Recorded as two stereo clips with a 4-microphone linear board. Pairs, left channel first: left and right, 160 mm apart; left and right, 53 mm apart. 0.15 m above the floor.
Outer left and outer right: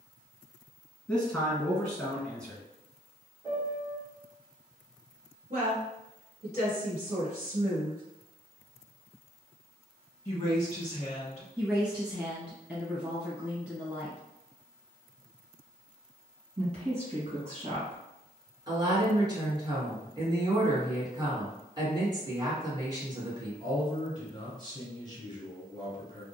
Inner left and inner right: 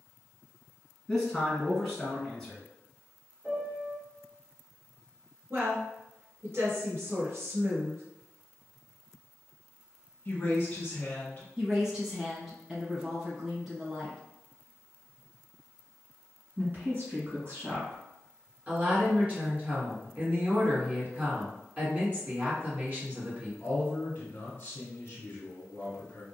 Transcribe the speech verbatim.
This time, Wolverstone answered. Well, it does seem sort of smooth. He raised his hand. He raised his hand, and the revolver gleamed in the light. In the pastry cook's shop. Aladdin returned home, in the order he had come, amidst the acclamations of the people. Oliver did not sing as usual while preparing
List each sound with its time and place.
1.1 s a man speaking: 5° left (ahead or behind), 1.7 m
3.4 s a piano: 30° right (ahead or behind), 1.5 m
5.5 s a woman speaking: 45° right (ahead or behind), 2.0 m
10.2 s a woman speaking: 25° left (ahead or behind), 1.1 m
11.6 s a woman speaking: 5° right (ahead or behind), 2.0 m
16.6 s a woman speaking: 40° right (ahead or behind), 2.0 m
18.7 s a woman speaking: 25° right (ahead or behind), 1.9 m
23.6 s a man speaking: 30° left (ahead or behind), 1.3 m